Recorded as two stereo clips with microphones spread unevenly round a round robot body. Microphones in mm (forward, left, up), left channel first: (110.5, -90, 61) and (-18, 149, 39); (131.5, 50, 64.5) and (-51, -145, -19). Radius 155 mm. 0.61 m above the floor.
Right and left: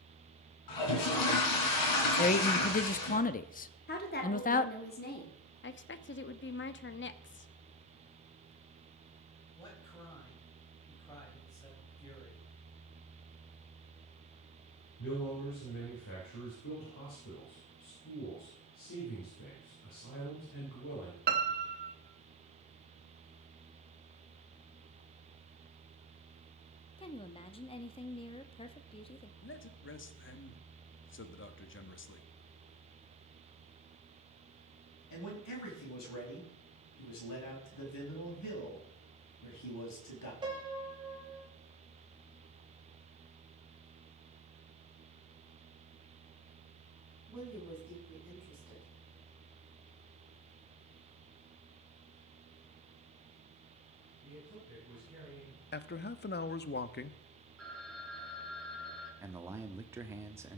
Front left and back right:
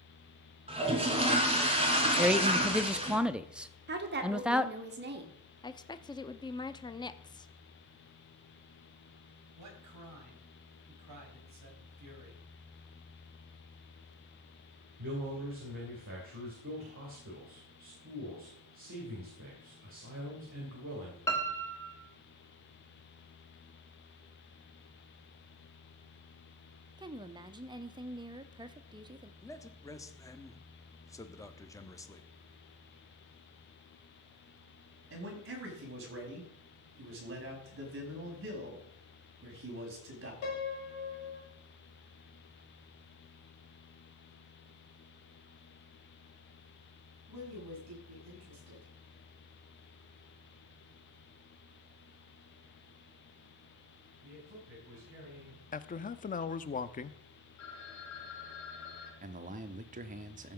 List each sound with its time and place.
0.7 s a toilet flushing: 60° right, 2.5 m
2.2 s a man speaking: 90° right, 0.6 m
3.9 s a woman speaking: 115° right, 1.5 m
5.6 s a woman speaking: 45° right, 0.7 m
9.6 s a man speaking: 140° right, 3.5 m
15.0 s a man speaking: 105° right, 3 m
21.3 s a piano: 145° left, 1.2 m
27.0 s a woman speaking: 125° right, 0.7 m
29.4 s a man speaking: 45° right, 1.1 m
35.1 s a man speaking: 95° right, 4 m
40.4 s a piano: 45° left, 2.5 m
47.3 s a woman speaking: 160° right, 7 m
54.2 s a man speaking: 170° right, 4.5 m
55.7 s a man speaking: 25° right, 0.6 m
57.6 s a phone ringing: 25° left, 4 m
59.2 s a man speaking: 165° right, 0.8 m